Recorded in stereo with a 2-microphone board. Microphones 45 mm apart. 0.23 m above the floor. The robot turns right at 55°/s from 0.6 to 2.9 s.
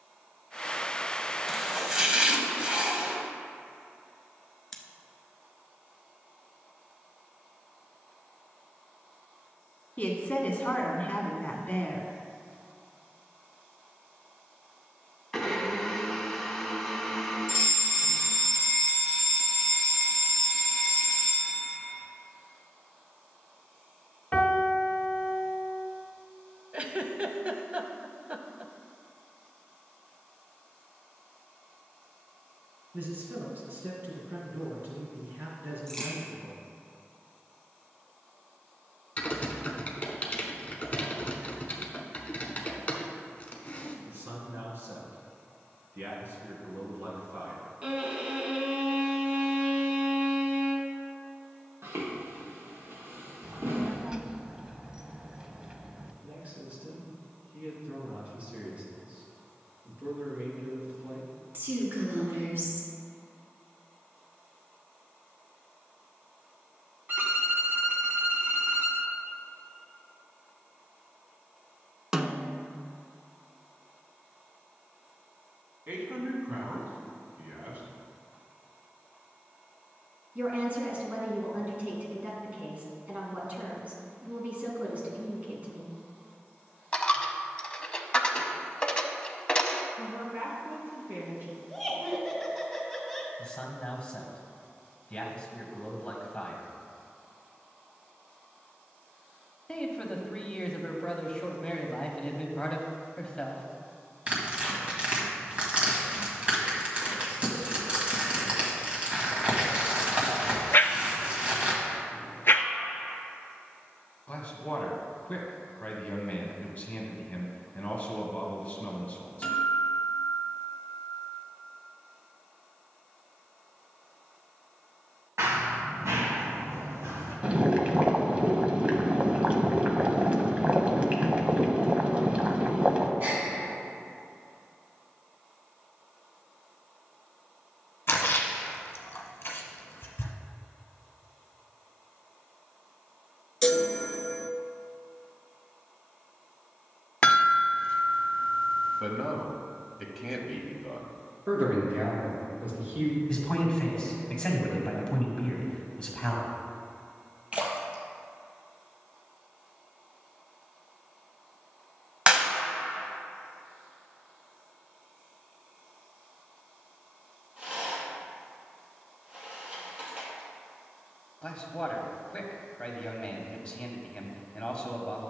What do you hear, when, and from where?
1.5 s chopping: 5° right (ahead or behind), 1.0 m; by 3.2 s 25° right (ahead or behind), 1.0 m
4.7 s scissors: 5° left (ahead or behind), 0.9 m
10.0 s a woman speaking: 35° left (ahead or behind), 1.5 m
15.3 s a blender: 10° left (ahead or behind), 1.0 m
17.5 s a fire alarm: centre (ahead or behind), 2 m
24.3 s a piano: 35° left (ahead or behind), 1.3 m
26.7 s a giggle: 30° right (ahead or behind), 0.6 m
32.9 s a man speaking: 50° right (ahead or behind), 2.5 m
35.9 s a crack: 10° left (ahead or behind), 3 m
39.2 s typing on a keyboard: 30° left (ahead or behind), 1.0 m
44.1 s a man speaking: 60° right (ahead or behind), 2.5 m
47.8 s a violin: 25° right (ahead or behind), 0.8 m
51.8 s footsteps: 70° right (ahead or behind), 2 m; by 54.0 s 85° right, 4.5 m
53.4 s a child speaking: 20° right (ahead or behind), 0.6 m
56.2 s a man speaking: 35° right (ahead or behind), 2.5 m
61.5 s a woman speaking: 60° right (ahead or behind), 2.5 m
67.1 s a violin: 45° right (ahead or behind), 1.1 m
72.1 s a snare drum: 15° right (ahead or behind), 0.5 m
75.9 s a man speaking: 40° right (ahead or behind), 2 m
80.3 s a woman speaking: 35° right (ahead or behind), 2 m
86.9 s a dropped coin: 25° left (ahead or behind), 0.6 m
90.0 s a woman speaking: 60° right (ahead or behind), 2.5 m
91.7 s laughter: 5° left (ahead or behind), 1.8 m
93.4 s a man speaking: 25° left (ahead or behind), 1.5 m
99.7 s a man speaking: 20° left (ahead or behind), 1.0 m
104.3 s tearing paper: 30° right (ahead or behind), 1.6 m
110.7 s a whoosh: 60° left (ahead or behind), 0.5 m
114.3 s a man speaking: 35° left (ahead or behind), 1.4 m
119.4 s a guitar: 20° left (ahead or behind), 1.5 m
125.4 s running footsteps: 75° right (ahead or behind), 1.4 m; by 127.3 s 85° right, 4 m
127.4 s boiling: 30° right (ahead or behind), 0.7 m
133.2 s a gasp: 45° right (ahead or behind), 2.5 m
138.1 s a splash: 55° left (ahead or behind), 1.0 m
143.6 s a chime: 20° left (ahead or behind), 0.6 m
147.2 s a chime: 25° left (ahead or behind), 1.0 m
149.0 s a man speaking: 5° right (ahead or behind), 1.1 m
151.5 s a man speaking: 40° right (ahead or behind), 3 m
153.3 s a man speaking: 20° left (ahead or behind), 1.7 m
157.5 s a splash: 30° right (ahead or behind), 1.3 m
162.3 s a clap: 25° right (ahead or behind), 0.8 m
167.6 s a rattle: 25° right (ahead or behind), 2.5 m
171.4 s a man speaking: 20° left (ahead or behind), 1.0 m